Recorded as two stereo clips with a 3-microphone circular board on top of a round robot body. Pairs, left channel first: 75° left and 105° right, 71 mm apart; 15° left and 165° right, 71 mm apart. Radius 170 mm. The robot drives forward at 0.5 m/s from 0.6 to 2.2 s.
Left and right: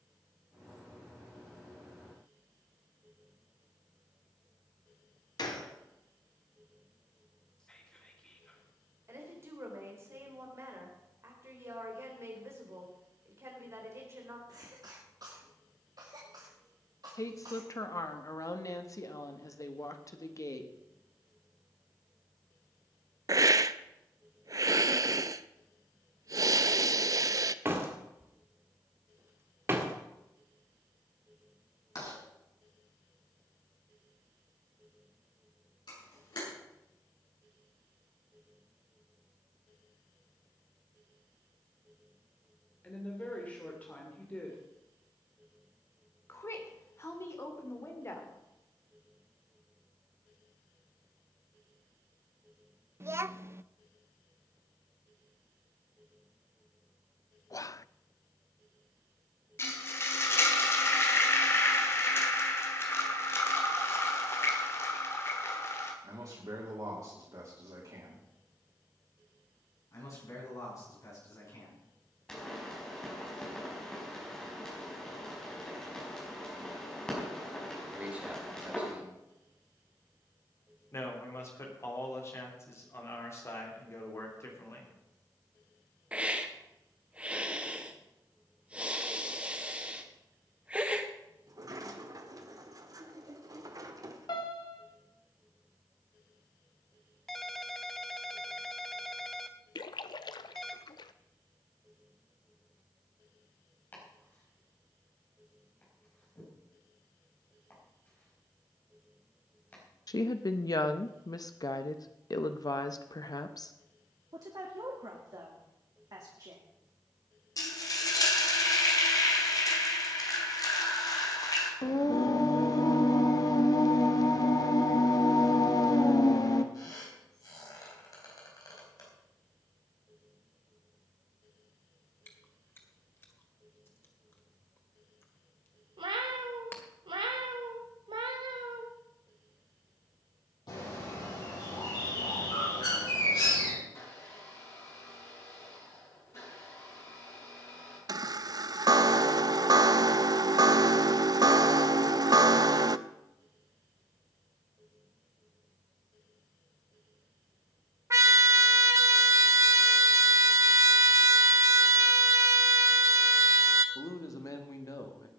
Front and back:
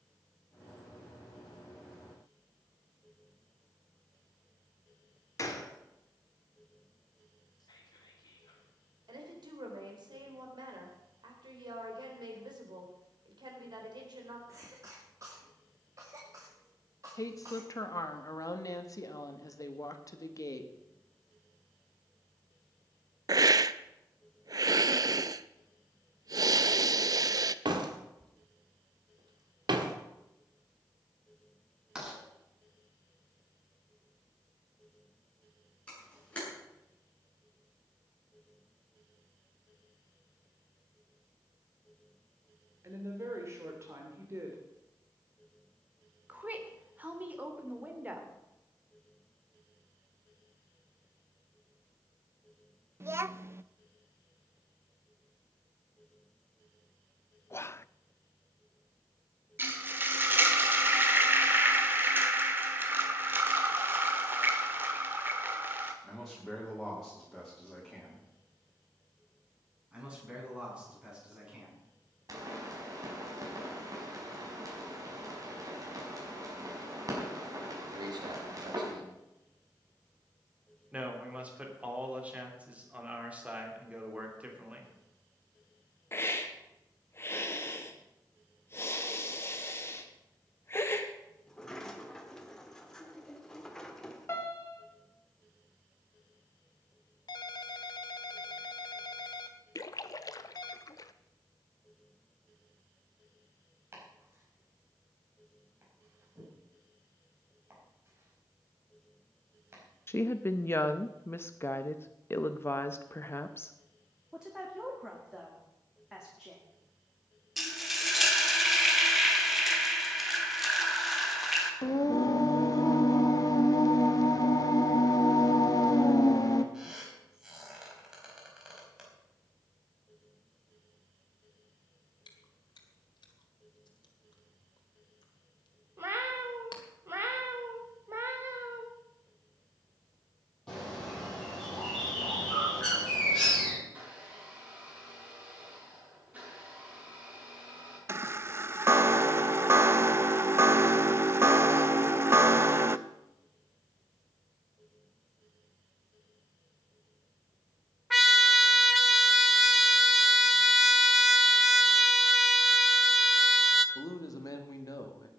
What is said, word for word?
And if it do remain, say in what manner, after ye are again made visible, it can be that it should not. Kate slipped her arm around Nancy Ellen as they walked to the gate. And in a very short time he did. Quick, help me open the window. Yes. I must bear the loss as best as I can. I must bear the loss as best as I can. Reach out and touch me. No, we must put all the chances on our side and go to work differently. She had been young, misguided, ill-advised, perhaps. What about your grub, though? Asked Jane. Balloon is a man we know,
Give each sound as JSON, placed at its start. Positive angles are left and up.
{"t": 5.4, "sound": "a gunshot", "azimuth_deg": 55, "distance_m": 2.0}
{"t": 7.6, "sound": "whispering", "azimuth_deg": 5, "distance_m": 2.5}
{"t": 9.1, "sound": "a woman speaking", "azimuth_deg": -160, "distance_m": 3.5}
{"t": 14.5, "sound": "a cough", "azimuth_deg": -125, "distance_m": 2.5}
{"t": 17.2, "sound": "a woman speaking", "azimuth_deg": 45, "distance_m": 1.7}
{"t": 23.3, "sound": "a hiss", "azimuth_deg": -140, "distance_m": 0.6}
{"t": 27.6, "sound": "a door slam", "azimuth_deg": -160, "distance_m": 1.7}
{"t": 31.9, "sound": "writing", "azimuth_deg": 115, "distance_m": 8.5}
{"t": 35.9, "sound": "a camera shutter", "azimuth_deg": 90, "distance_m": 8.5}
{"t": 42.8, "sound": "a woman speaking", "azimuth_deg": 145, "distance_m": 2.5}
{"t": 46.3, "sound": "a woman speaking", "azimuth_deg": 125, "distance_m": 2.5}
{"t": 53.0, "sound": "a child speaking", "azimuth_deg": -135, "distance_m": 0.7}
{"t": 57.5, "sound": "whispering", "azimuth_deg": 60, "distance_m": 0.5}
{"t": 59.6, "sound": "frying", "azimuth_deg": 130, "distance_m": 1.3}
{"t": 66.0, "sound": "a man speaking", "azimuth_deg": -75, "distance_m": 3.0}
{"t": 69.9, "sound": "a man speaking", "azimuth_deg": 120, "distance_m": 7.0}
{"t": 72.3, "sound": "a pop", "azimuth_deg": 155, "distance_m": 5.0}
{"t": 77.9, "sound": "a man speaking", "azimuth_deg": -175, "distance_m": 3.0}
{"t": 80.9, "sound": "a man speaking", "azimuth_deg": 125, "distance_m": 3.5}
{"t": 86.1, "sound": "a hiss", "azimuth_deg": -35, "distance_m": 1.8}
{"t": 91.5, "sound": "a sliding door", "azimuth_deg": -70, "distance_m": 1.3}
{"t": 94.3, "sound": "a piano", "azimuth_deg": 70, "distance_m": 1.9}
{"t": 97.3, "sound": "a ringtone", "azimuth_deg": -10, "distance_m": 0.5}
{"t": 99.8, "sound": "a splash", "azimuth_deg": 55, "distance_m": 0.5}
{"t": 103.9, "sound": "chopping", "azimuth_deg": 140, "distance_m": 5.5}
{"t": 110.1, "sound": "a woman speaking", "azimuth_deg": 65, "distance_m": 0.9}
{"t": 114.3, "sound": "a woman speaking", "azimuth_deg": -85, "distance_m": 2.0}
{"t": 117.6, "sound": "frying", "azimuth_deg": 105, "distance_m": 2.5}
{"t": 121.8, "sound": "singing", "azimuth_deg": 45, "distance_m": 1.4}
{"t": 126.7, "sound": "a squeak", "azimuth_deg": 115, "distance_m": 5.0}
{"t": 132.3, "sound": "chewing", "azimuth_deg": 15, "distance_m": 1.9}
{"t": 136.0, "sound": "a cat meowing", "azimuth_deg": -105, "distance_m": 0.7}
{"t": 140.7, "sound": "a bird", "azimuth_deg": 95, "distance_m": 9.5}
{"t": 143.8, "sound": "a blender", "azimuth_deg": 125, "distance_m": 7.5}
{"t": 148.1, "sound": "a chime", "azimuth_deg": -115, "distance_m": 0.6}
{"t": 158.1, "sound": "a trumpet", "azimuth_deg": -75, "distance_m": 1.0}
{"t": 163.9, "sound": "a man speaking", "azimuth_deg": 40, "distance_m": 2.0}